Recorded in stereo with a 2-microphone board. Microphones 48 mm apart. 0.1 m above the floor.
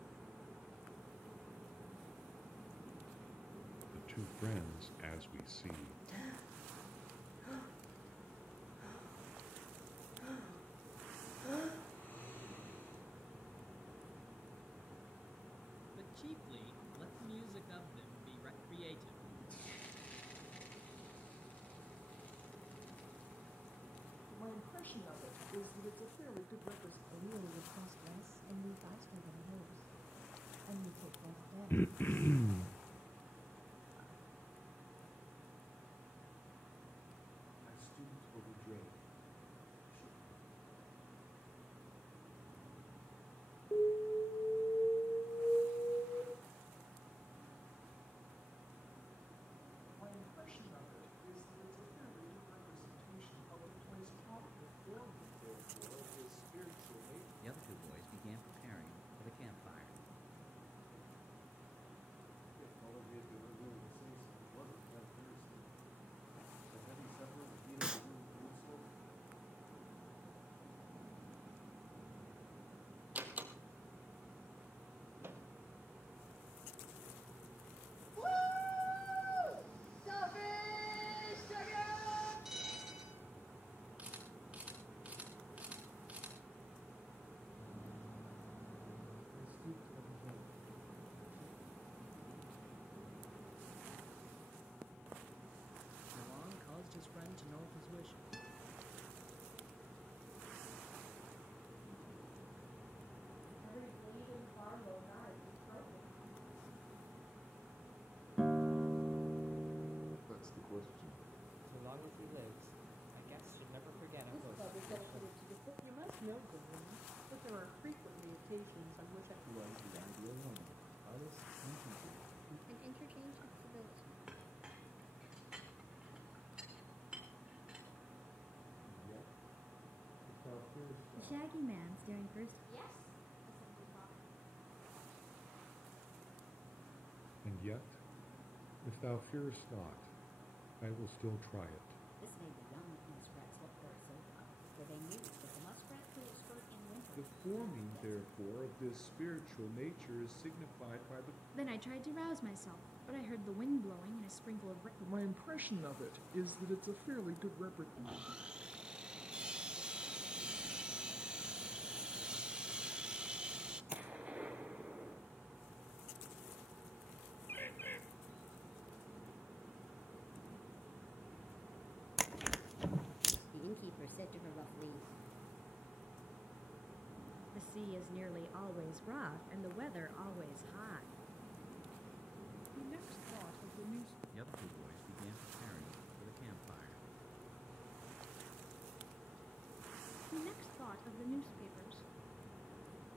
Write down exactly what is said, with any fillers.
The two friends, as we see, but chiefly let the music of them be recreative. My impression of it is that it's a fairly good representation of the cross-dress and we faster than hers. And we take less damage. Our students will be drained. My impression of it is that it's a fairly good representation of the place taught before therefore is spiritually. The other two boys began preparing for the campfire. His friend to know of his wish. Every bleeding Farlow died is broken. That's the question. So long as he lives, I guess should never forget him. You must know, Gordon, that there are frequently occasions on which I can write the ideal woman, honest, and interchange of civility. The shaggy man staring first. Yes. And yet, if thou fearest not, I will still try it. This made the young muskrats look very sober, for they knew that the muskrat will skirt in winter. The forming, therefore, of this spiritual nature is signified by the... Then I tried to rouse myself, but I heard the wind blowing and a sprinkle of rain. My impression of it is that it's a fairly good representation. Said to her roughly, the sea is nearly always rough and the weather always hot. He next thought of the news. The other two boys began preparing for the campfire. He next thought of the newspapers.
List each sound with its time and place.
3.9 s a man speaking: 15° left (ahead or behind), 1.6 m
6.0 s a gasp: 20° left (ahead or behind), 6.5 m
11.9 s snoring: 40° left (ahead or behind), 9 m
15.9 s a man speaking: 10° left (ahead or behind), 1.4 m
19.5 s frying: 30° left (ahead or behind), 4 m
24.3 s a woman speaking: 35° left (ahead or behind), 4.5 m
27.1 s a woman speaking: 70° right (ahead or behind), 5 m
31.7 s throat clearing: 50° left (ahead or behind), 1.2 m
37.6 s a man speaking: 45° left (ahead or behind), 8 m
43.7 s an alarm: 75° left (ahead or behind), 7.5 m
49.9 s a woman speaking: 25° left (ahead or behind), 9 m
54.6 s a man speaking: 10° right (ahead or behind), 5 m
57.4 s a man speaking: 5° left (ahead or behind), 1.8 m
62.6 s a man speaking: 45° left (ahead or behind), 8 m
67.8 s a clap: 15° right (ahead or behind), 0.9 m
73.2 s a door slam: 35° right (ahead or behind), 3 m
75.2 s a microwave: 50° right (ahead or behind), 2.5 m
78.2 s a shout: 25° left (ahead or behind), 5.5 m
82.5 s a bell: 10° right (ahead or behind), 5 m
84.0 s a camera shutter: 25° right (ahead or behind), 8.5 m
87.6 s a microwave: 50° left (ahead or behind), 2.5 m
89.3 s a man speaking: 30° right (ahead or behind), 3.5 m
96.1 s a man speaking: 10° right (ahead or behind), 1.2 m
98.3 s a guitar: 5° right (ahead or behind), 2.5 m
103.6 s a woman speaking: 60° left (ahead or behind), 8 m
108.4 s a guitar: 10° right (ahead or behind), 0.7 m
110.3 s a man speaking: 20° left (ahead or behind), 4 m
111.7 s a man speaking: 60° right (ahead or behind), 2.5 m
114.3 s a woman speaking: centre (ahead or behind), 3 m
115.8 s a woman speaking: 60° right (ahead or behind), 4 m
119.5 s a man speaking: 70° right (ahead or behind), 4 m
122.7 s a woman speaking: 25° right (ahead or behind), 1.6 m
124.3 s a clink: 15° right (ahead or behind), 5 m
128.9 s a man speaking: 65° left (ahead or behind), 4.5 m
131.2 s a woman speaking: 35° right (ahead or behind), 1.3 m
132.7 s a woman speaking: 20° left (ahead or behind), 4 m
137.4 s a man speaking: 40° left (ahead or behind), 1.5 m
142.2 s a woman speaking: 35° left (ahead or behind), 3 m
147.2 s a man speaking: 15° left (ahead or behind), 1.6 m
151.5 s a woman speaking: 5° left (ahead or behind), 1.4 m
155.0 s a woman speaking: 35° right (ahead or behind), 1.3 m
157.9 s sawing: 20° right (ahead or behind), 0.8 m
163.9 s a gunshot: 25° right (ahead or behind), 3 m
167.5 s a bird: 45° left (ahead or behind), 1.0 m
172.2 s crushing: centre (ahead or behind), 0.6 m
173.5 s a woman speaking: 40° left (ahead or behind), 1.9 m
177.5 s a woman speaking: 20° right (ahead or behind), 1.2 m
182.8 s a woman speaking: 5° left (ahead or behind), 1.7 m
184.3 s a man speaking: 10° right (ahead or behind), 1.3 m
190.3 s a woman speaking: 25° left (ahead or behind), 1.1 m